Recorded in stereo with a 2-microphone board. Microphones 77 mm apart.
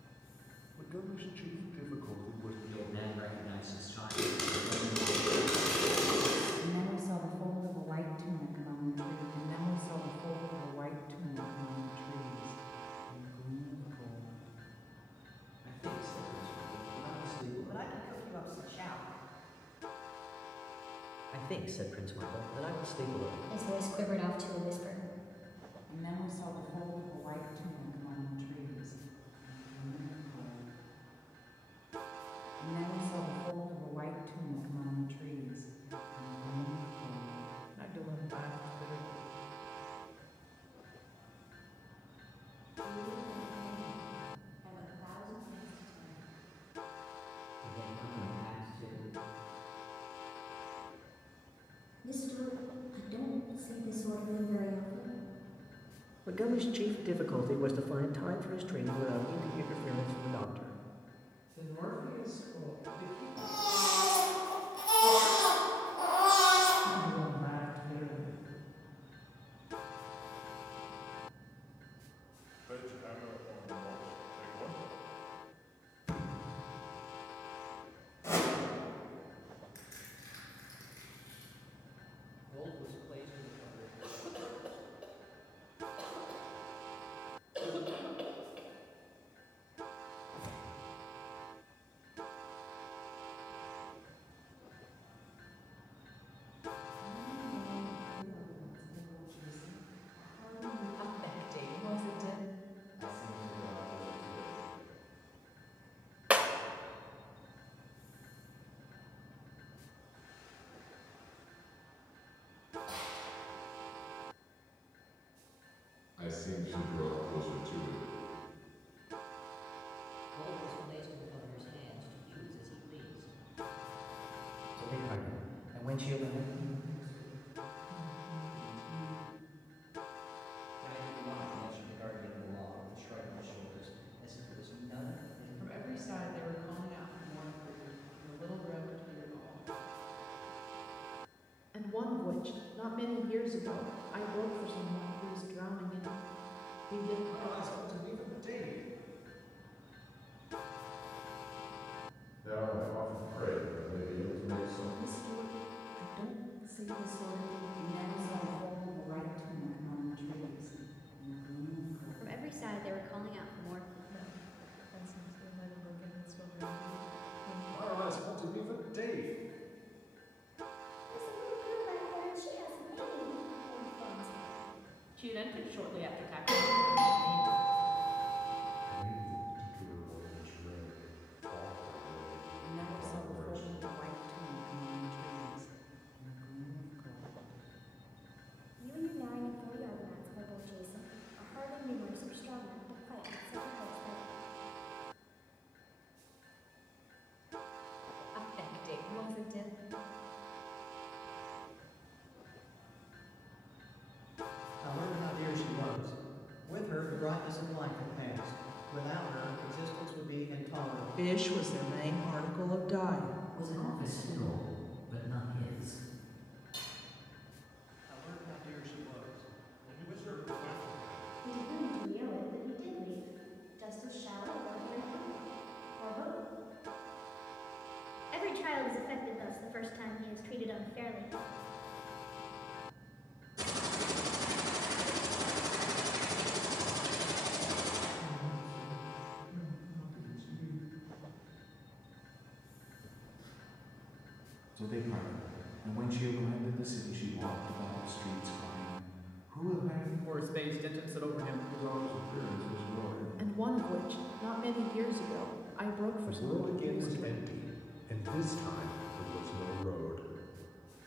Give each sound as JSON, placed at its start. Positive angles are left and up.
{"t": 0.8, "sound": "a man speaking", "side_deg": 25, "distance_m": 1.2}
{"t": 2.6, "sound": "a man speaking", "side_deg": 35, "distance_m": 3.5}
{"t": 4.1, "sound": "a pop", "side_deg": 10, "distance_m": 2.0}
{"t": 6.6, "sound": "a woman speaking", "side_deg": -50, "distance_m": 1.7}
{"t": 9.3, "sound": "a woman speaking", "side_deg": 25, "distance_m": 1.0}
{"t": 15.6, "sound": "a man speaking", "side_deg": 70, "distance_m": 4.0}
{"t": 17.7, "sound": "a man speaking", "side_deg": 30, "distance_m": 2.5}
{"t": 21.3, "sound": "a man speaking", "side_deg": 15, "distance_m": 0.9}
{"t": 23.5, "sound": "a woman speaking", "side_deg": -10, "distance_m": 1.7}
{"t": 25.9, "sound": "a woman speaking", "side_deg": 65, "distance_m": 2.0}
{"t": 32.6, "sound": "a woman speaking", "side_deg": 30, "distance_m": 1.6}
{"t": 37.8, "sound": "a woman speaking", "side_deg": -30, "distance_m": 1.0}
{"t": 42.8, "sound": "a woman speaking", "side_deg": -70, "distance_m": 3.5}
{"t": 47.6, "sound": "a man speaking", "side_deg": 60, "distance_m": 3.0}
{"t": 52.0, "sound": "a woman speaking", "side_deg": 70, "distance_m": 3.0}
{"t": 56.3, "sound": "a man speaking", "side_deg": -10, "distance_m": 0.8}
{"t": 61.6, "sound": "a woman speaking", "side_deg": 55, "distance_m": 4.0}
{"t": 63.4, "sound": "a baby crying", "side_deg": 80, "distance_m": 3.5}
{"t": 66.8, "sound": "a woman speaking", "side_deg": 55, "distance_m": 1.6}
{"t": 72.7, "sound": "hammering", "side_deg": 5, "distance_m": 1.5}
{"t": 78.2, "sound": "a whoosh", "side_deg": 40, "distance_m": 1.8}
{"t": 79.8, "sound": "a crack", "side_deg": 45, "distance_m": 4.0}
{"t": 82.5, "sound": "a man speaking", "side_deg": 20, "distance_m": 1.8}
{"t": 84.0, "sound": "a cough", "side_deg": -15, "distance_m": 1.4}
{"t": 90.4, "sound": "tearing paper", "side_deg": 85, "distance_m": 1.6}
{"t": 97.0, "sound": "a woman speaking", "side_deg": 65, "distance_m": 4.0}
{"t": 101.0, "sound": "a woman speaking", "side_deg": 45, "distance_m": 1.4}
{"t": 103.0, "sound": "a man speaking", "side_deg": 60, "distance_m": 2.5}
{"t": 106.3, "sound": "breaking glass", "side_deg": -20, "distance_m": 0.6}
{"t": 112.9, "sound": "a gunshot", "side_deg": -75, "distance_m": 2.5}
{"t": 116.2, "sound": "a man speaking", "side_deg": 65, "distance_m": 3.5}
{"t": 120.3, "sound": "a man speaking", "side_deg": -10, "distance_m": 2.5}
{"t": 124.8, "sound": "a man speaking", "side_deg": -15, "distance_m": 2.0}
{"t": 126.5, "sound": "a man speaking", "side_deg": -45, "distance_m": 2.5}
{"t": 130.8, "sound": "a man speaking", "side_deg": -55, "distance_m": 1.8}
{"t": 135.6, "sound": "a woman speaking", "side_deg": -5, "distance_m": 2.0}
{"t": 141.7, "sound": "a woman speaking", "side_deg": 15, "distance_m": 0.9}
{"t": 147.3, "sound": "a man speaking", "side_deg": -60, "distance_m": 3.0}
{"t": 152.4, "sound": "a man speaking", "side_deg": 70, "distance_m": 4.0}
{"t": 155.0, "sound": "a woman speaking", "side_deg": -30, "distance_m": 1.7}
{"t": 157.8, "sound": "a woman speaking", "side_deg": 70, "distance_m": 4.0}
{"t": 162.2, "sound": "a woman speaking", "side_deg": -15, "distance_m": 0.8}
{"t": 164.1, "sound": "a woman speaking", "side_deg": 40, "distance_m": 1.0}
{"t": 167.7, "sound": "a man speaking", "side_deg": 40, "distance_m": 1.6}
{"t": 171.1, "sound": "a woman speaking", "side_deg": 35, "distance_m": 2.5}
{"t": 175.2, "sound": "a woman speaking", "side_deg": -15, "distance_m": 1.5}
{"t": 176.5, "sound": "a doorbell", "side_deg": 25, "distance_m": 3.0}
{"t": 178.9, "sound": "a man speaking", "side_deg": 40, "distance_m": 1.4}
{"t": 182.6, "sound": "a woman speaking", "side_deg": 5, "distance_m": 1.3}
{"t": 188.8, "sound": "a woman speaking", "side_deg": -25, "distance_m": 1.4}
{"t": 193.2, "sound": "cutlery clinking", "side_deg": -40, "distance_m": 3.0}
{"t": 198.3, "sound": "a woman speaking", "side_deg": 20, "distance_m": 1.0}
{"t": 204.8, "sound": "a man speaking", "side_deg": 50, "distance_m": 1.8}
{"t": 211.2, "sound": "a woman speaking", "side_deg": 10, "distance_m": 0.9}
{"t": 213.5, "sound": "a man speaking", "side_deg": 35, "distance_m": 4.0}
{"t": 216.7, "sound": "hammering", "side_deg": 80, "distance_m": 4.0}
{"t": 218.1, "sound": "a man speaking", "side_deg": 10, "distance_m": 2.0}
{"t": 219.8, "sound": "a man speaking", "side_deg": 5, "distance_m": 1.9}
{"t": 221.4, "sound": "a woman speaking", "side_deg": -45, "distance_m": 2.0}
{"t": 228.3, "sound": "a woman speaking", "side_deg": 20, "distance_m": 1.0}
{"t": 233.6, "sound": "typing on a keyboard", "side_deg": -55, "distance_m": 2.5}
{"t": 238.2, "sound": "a man speaking", "side_deg": 55, "distance_m": 4.0}
{"t": 243.0, "sound": "a phone buzzing", "side_deg": 70, "distance_m": 1.3}
{"t": 244.8, "sound": "a man speaking", "side_deg": -30, "distance_m": 2.0}
{"t": 250.2, "sound": "a man speaking", "side_deg": -30, "distance_m": 1.1}
{"t": 251.7, "sound": "a man speaking", "side_deg": 70, "distance_m": 4.0}
{"t": 253.4, "sound": "a woman speaking", "side_deg": -25, "distance_m": 0.9}
{"t": 256.3, "sound": "a man speaking", "side_deg": 40, "distance_m": 1.3}